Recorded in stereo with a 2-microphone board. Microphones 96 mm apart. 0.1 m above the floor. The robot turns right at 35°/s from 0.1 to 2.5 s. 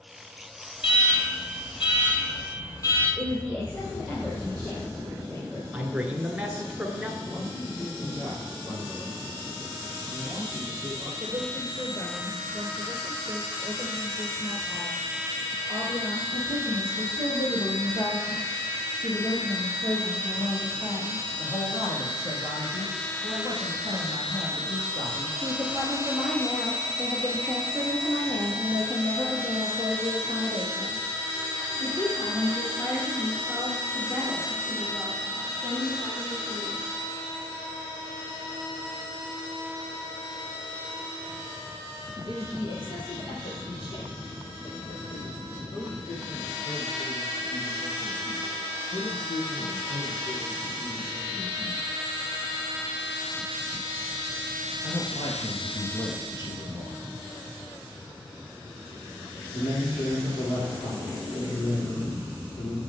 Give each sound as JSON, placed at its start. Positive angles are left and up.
{"t": 0.8, "sound": "an alarm", "azimuth_deg": 80, "distance_m": 2.5}
{"t": 3.2, "sound": "a woman speaking", "side_deg": 20, "distance_m": 2.5}
{"t": 5.7, "sound": "a man speaking", "side_deg": -15, "distance_m": 1.1}
{"t": 7.2, "sound": "a man speaking", "side_deg": 0, "distance_m": 3.0}
{"t": 11.2, "sound": "a woman speaking", "side_deg": -20, "distance_m": 1.6}
{"t": 16.3, "sound": "a woman speaking", "side_deg": 65, "distance_m": 3.0}
{"t": 21.4, "sound": "a man speaking", "side_deg": 55, "distance_m": 4.5}
{"t": 25.4, "sound": "a woman speaking", "side_deg": 55, "distance_m": 3.0}
{"t": 31.8, "sound": "a woman speaking", "side_deg": 40, "distance_m": 5.0}
{"t": 35.6, "sound": "a woman speaking", "side_deg": 5, "distance_m": 3.5}
{"t": 42.3, "sound": "a woman speaking", "side_deg": 55, "distance_m": 2.5}
{"t": 45.7, "sound": "a man speaking", "side_deg": 40, "distance_m": 3.0}
{"t": 48.9, "sound": "a man speaking", "side_deg": 65, "distance_m": 3.0}
{"t": 54.8, "sound": "a man speaking", "side_deg": 45, "distance_m": 2.0}
{"t": 59.5, "sound": "a man speaking", "side_deg": 70, "distance_m": 3.5}